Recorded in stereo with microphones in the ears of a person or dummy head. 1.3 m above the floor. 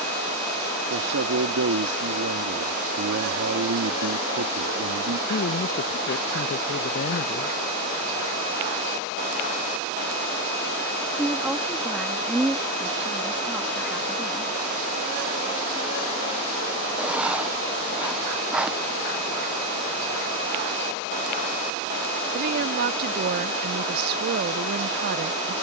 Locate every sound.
0.9 s a man speaking: 85° right
5.3 s a man speaking: 55° left (ahead or behind)
11.2 s a woman speaking: 5° right (ahead or behind)
17.0 s writing: 5° right (ahead or behind)
22.3 s a woman speaking: 50° right (ahead or behind)